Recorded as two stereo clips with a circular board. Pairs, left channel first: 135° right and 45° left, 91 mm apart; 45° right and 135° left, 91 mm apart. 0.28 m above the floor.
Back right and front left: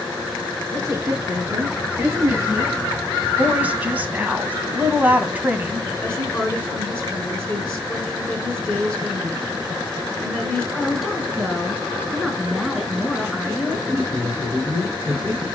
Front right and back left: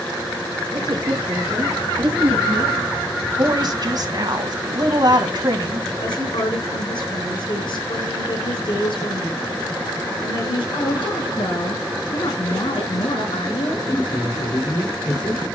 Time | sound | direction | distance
0.7 | a woman speaking | 85° left | 3 m
3.4 | a woman speaking | 115° left | 2 m
6.0 | a woman speaking | 60° right | 4 m
10.7 | a woman speaking | 45° right | 3.5 m
13.9 | a man speaking | 55° right | 3 m